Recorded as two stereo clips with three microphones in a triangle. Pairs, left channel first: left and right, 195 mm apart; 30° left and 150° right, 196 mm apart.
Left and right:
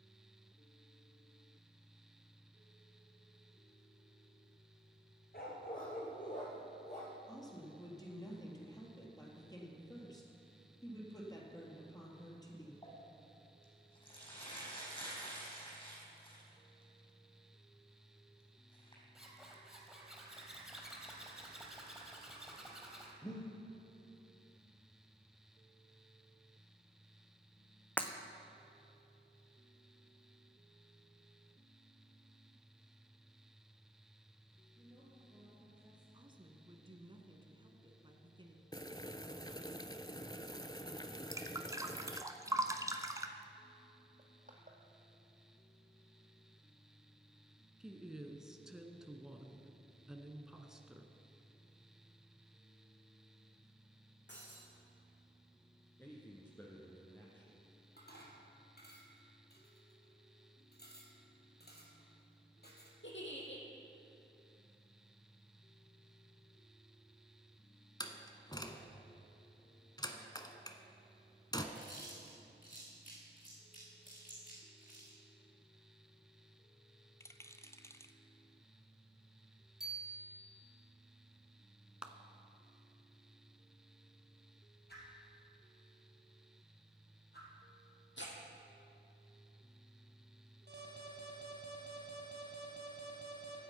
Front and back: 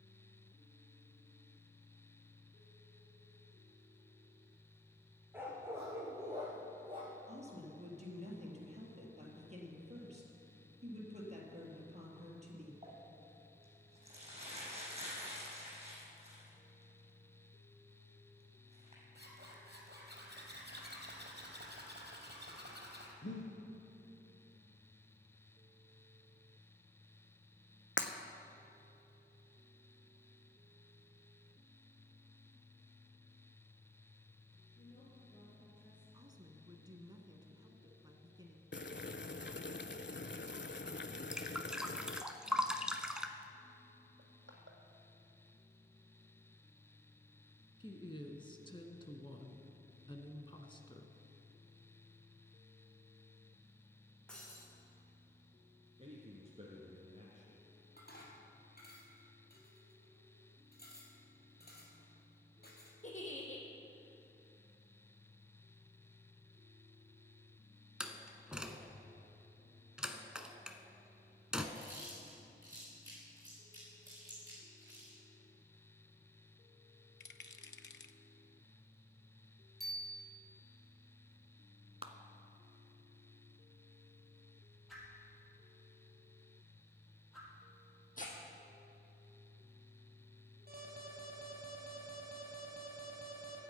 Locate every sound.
5.3 s a dog barking: 130° left, 4 m; by 7.1 s 145° left, 4 m
7.3 s a woman speaking: 160° left, 3.5 m
12.8 s crumpling: 150° left, 5 m
19.1 s a zipper: straight behind, 3 m
23.2 s breathing: 20° left, 2.5 m
28.0 s breaking glass: 10° left, 1.2 m
34.8 s a woman speaking: 5° right, 3 m
36.1 s a woman speaking: 110° right, 1.5 m
38.7 s boiling: 25° left, 0.6 m
41.3 s dripping: 70° right, 1.0 m
44.2 s crushing: 135° right, 2.5 m
47.8 s a woman speaking: 5° right, 1.4 m
54.3 s breaking glass: 115° left, 6 m
56.0 s a man speaking: 165° left, 1.7 m
58.0 s dishes clattering: 60° left, 2.5 m
63.0 s a giggle: 80° left, 2.5 m
68.0 s a door slam: 130° left, 1.1 m
71.8 s chewing: 135° left, 5.5 m
77.2 s a rattle: 15° left, 0.7 m
79.8 s a bicycle bell: 5° right, 3.5 m
82.0 s a clap: 170° right, 1.1 m
84.9 s a whoosh: 120° left, 3.5 m
88.2 s tearing paper: 75° left, 2.5 m
90.7 s an alarm: 115° right, 3.5 m